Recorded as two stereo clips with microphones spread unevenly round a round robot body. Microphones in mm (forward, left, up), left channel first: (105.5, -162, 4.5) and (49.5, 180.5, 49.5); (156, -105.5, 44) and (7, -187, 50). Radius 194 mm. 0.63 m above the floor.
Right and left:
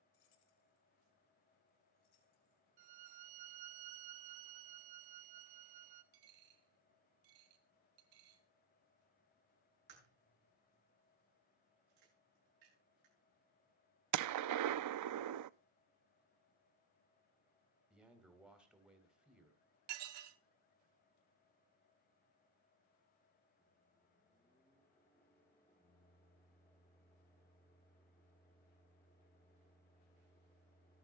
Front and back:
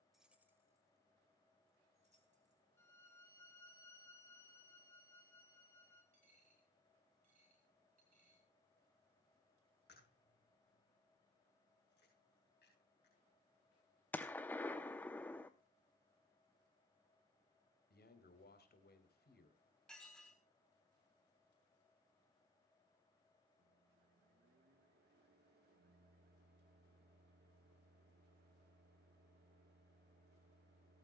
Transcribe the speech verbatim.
The anger washed away the fear.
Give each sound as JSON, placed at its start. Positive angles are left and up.
{"t": 0.1, "sound": "keys jangling", "azimuth_deg": -60, "distance_m": 2.0}
{"t": 2.8, "sound": "a violin", "azimuth_deg": 105, "distance_m": 1.0}
{"t": 6.1, "sound": "a dropped coin", "azimuth_deg": 140, "distance_m": 2.0}
{"t": 9.9, "sound": "a crack", "azimuth_deg": 80, "distance_m": 9.5}
{"t": 14.1, "sound": "a gunshot", "azimuth_deg": 100, "distance_m": 0.5}
{"t": 17.9, "sound": "a man speaking", "azimuth_deg": 10, "distance_m": 3.5}
{"t": 19.9, "sound": "dishes clattering", "azimuth_deg": 115, "distance_m": 0.9}
{"t": 23.6, "sound": "a microwave", "azimuth_deg": -160, "distance_m": 1.3}